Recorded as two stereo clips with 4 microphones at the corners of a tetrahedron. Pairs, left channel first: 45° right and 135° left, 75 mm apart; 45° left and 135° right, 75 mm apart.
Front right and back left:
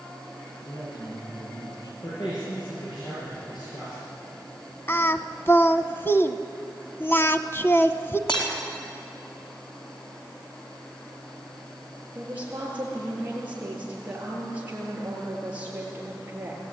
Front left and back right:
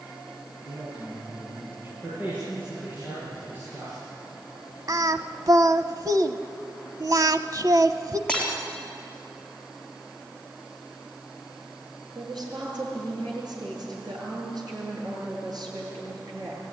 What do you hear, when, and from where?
0.6 s a man speaking: 75° right, 6 m
2.0 s a man speaking: 70° right, 8.5 m
4.9 s singing: 100° right, 0.8 m
8.3 s breaking glass: 30° right, 4.5 m
12.2 s a woman speaking: 155° right, 8.5 m